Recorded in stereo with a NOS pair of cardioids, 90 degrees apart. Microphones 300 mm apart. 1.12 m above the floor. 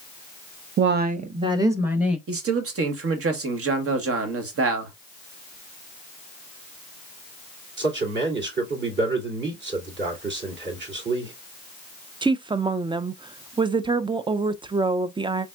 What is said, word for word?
Why, that is my name. He still abstained from addressing Jean Valjean as thou. Such a manuscript will be better than meat, said the doctor sententiously. Chief among them was the terrible overthrow of the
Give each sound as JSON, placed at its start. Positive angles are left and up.
{"t": 0.8, "sound": "a woman speaking", "azimuth_deg": -45, "distance_m": 0.6}
{"t": 2.3, "sound": "a man speaking", "azimuth_deg": -50, "distance_m": 1.4}
{"t": 7.8, "sound": "a man speaking", "azimuth_deg": -40, "distance_m": 2.5}
{"t": 12.2, "sound": "a woman speaking", "azimuth_deg": -15, "distance_m": 0.5}